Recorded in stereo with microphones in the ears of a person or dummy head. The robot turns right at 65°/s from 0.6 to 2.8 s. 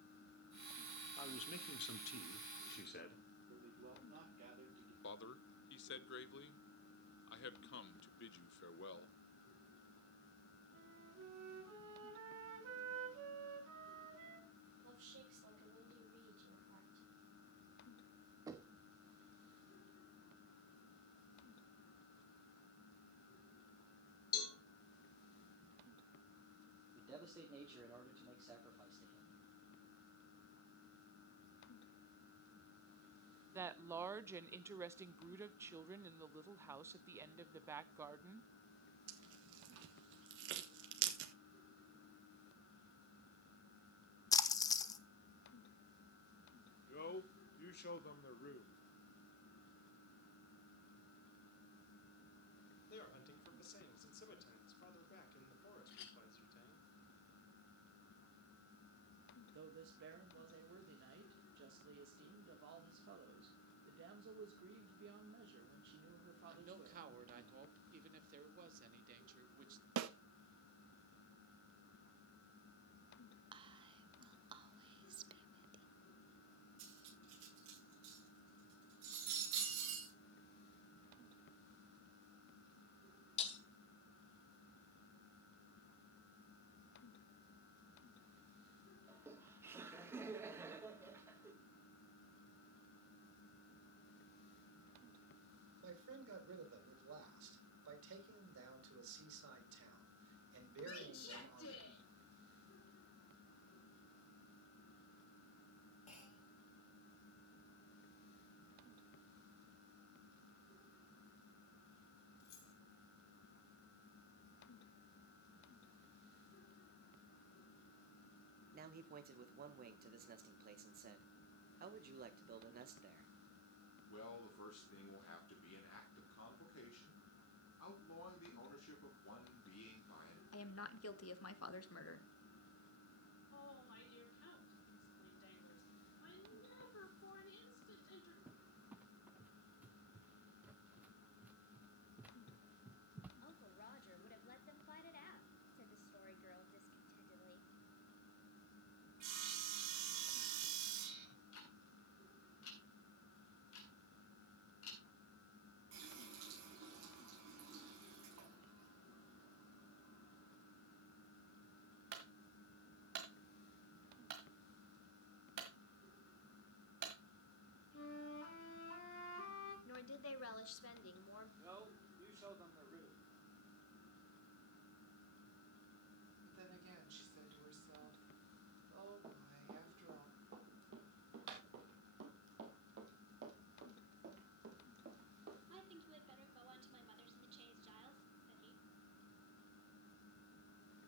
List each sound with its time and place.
1.2 s a man speaking: 25° left, 2 m; by 3.2 s 130° left, 2 m
3.5 s a man speaking: 55° right (ahead or behind), 5 m
5.0 s a man speaking: 60° left (ahead or behind), 0.9 m
10.7 s a flute: 85° right, 7 m
14.8 s a woman speaking: 85° right, 6.5 m
18.5 s knocking: 15° right (ahead or behind), 1.1 m
24.3 s a cowbell: 50° left (ahead or behind), 3.5 m
26.9 s a man speaking: 15° right (ahead or behind), 2 m
33.5 s a woman speaking: 10° right (ahead or behind), 0.6 m
39.1 s tearing paper: 60° right (ahead or behind), 1.4 m
44.3 s a splash: 20° left (ahead or behind), 0.7 m
46.9 s a man speaking: 45° left (ahead or behind), 1.0 m
52.9 s a man speaking: 50° left (ahead or behind), 3 m
55.9 s a clink: 50° left (ahead or behind), 0.7 m
59.5 s a man speaking: 55° right (ahead or behind), 1.8 m
66.5 s a man speaking: 40° right (ahead or behind), 1.6 m
70.0 s a snare drum: 75° right (ahead or behind), 0.9 m
73.5 s whispering: 20° right (ahead or behind), 1.3 m
76.8 s cutlery clinking: 85° right, 7 m
83.4 s breaking glass: 35° left (ahead or behind), 1.5 m
89.1 s laughter: 10° right (ahead or behind), 2 m
95.8 s a man speaking: 75° right (ahead or behind), 5.5 m
100.8 s a woman speaking: 85° left, 5 m
106.1 s a clunk: 30° left (ahead or behind), 2.5 m
112.4 s keys jangling: 55° left (ahead or behind), 2.5 m
118.7 s a man speaking: 45° right (ahead or behind), 1.1 m
124.1 s a man speaking: 80° left, 2.5 m
130.5 s a woman speaking: 75° left (ahead or behind), 1.2 m
133.5 s a woman speaking: 70° left (ahead or behind), 5 m
138.5 s a cupboard door: 5° right (ahead or behind), 0.6 m
143.4 s a woman speaking: 40° left (ahead or behind), 1.1 m
149.2 s sawing: 45° right (ahead or behind), 3 m
151.2 s ticking: 75° left (ahead or behind), 3.5 m
155.9 s a running tap: 80° right, 6.5 m
162.1 s a clunk: 45° right (ahead or behind), 1.5 m
167.9 s a flute: 65° left (ahead or behind), 3.5 m
169.8 s a woman speaking: 65° left (ahead or behind), 1.2 m
171.6 s a man speaking: 10° right (ahead or behind), 3 m
176.4 s a woman speaking: 80° right, 6 m
179.2 s running footsteps: 30° right (ahead or behind), 2 m; by 185.6 s 50° right (ahead or behind), 3.5 m
185.7 s a woman speaking: 25° right (ahead or behind), 2.5 m